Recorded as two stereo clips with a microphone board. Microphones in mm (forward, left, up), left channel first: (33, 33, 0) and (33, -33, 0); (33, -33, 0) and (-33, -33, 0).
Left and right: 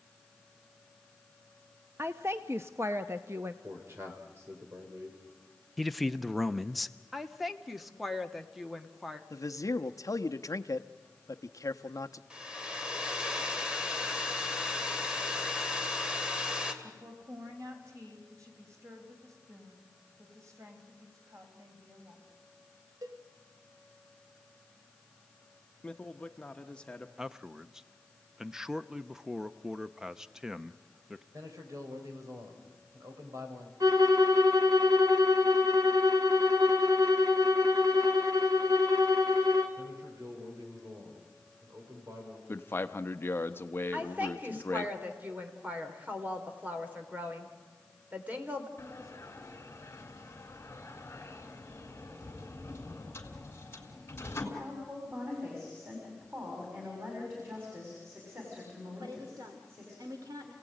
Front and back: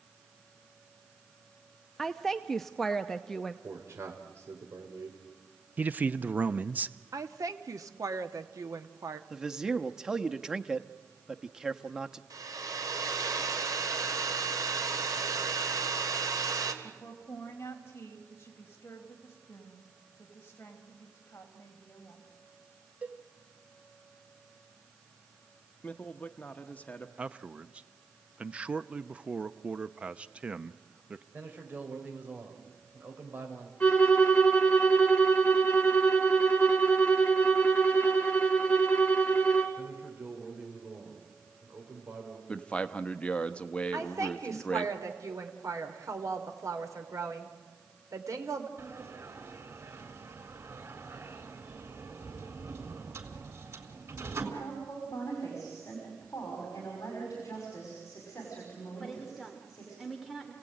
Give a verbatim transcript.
I thank you, squire, that you went. Poor chap, said the barmaid. He defeated the Romans. I thank you, squire, that you inquired. The vizier will tell you to drink it, but be careful not to. Before pouring out tea, it should be stirred with a spoon, that the strength of each cup may be alike. Smith Oldwick nodded his head afterwards, and shortly before a quarter past ten, the Senator Dilworthy was alone, an open Bible and Senator Dilworthy was alone, an open Bible. Good five hundred yards away. I thank you, squire, that you inquire how well the flowers are growing. The dingle. Pope Boniface sent Paul in a letter to Justice, successor to Melita. But it's done, and we cannot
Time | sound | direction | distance
2.0 | a woman speaking | 85° right | 0.7 m
3.6 | a man speaking | 140° right | 2.5 m
5.8 | a man speaking | straight behind | 0.5 m
7.1 | a woman speaking | straight behind | 1.1 m
9.3 | a man speaking | 100° left | 0.8 m
12.3 | a hair dryer | 165° right | 2 m
16.8 | a woman speaking | 55° right | 4 m
23.0 | a cowbell | 115° right | 1.5 m
25.8 | a man speaking | 30° left | 1.1 m
27.2 | a man speaking | 155° right | 0.6 m
31.3 | a man speaking | 120° right | 3.5 m
33.8 | a violin | 70° right | 2.0 m
39.8 | a man speaking | 120° right | 3.5 m
42.5 | a man speaking | 60° left | 0.7 m
43.9 | a woman speaking | 155° right | 2.5 m
48.8 | a sliding door | 140° left | 3.5 m
54.6 | a woman speaking | 40° right | 5.5 m
59.0 | a woman speaking | 95° right | 2 m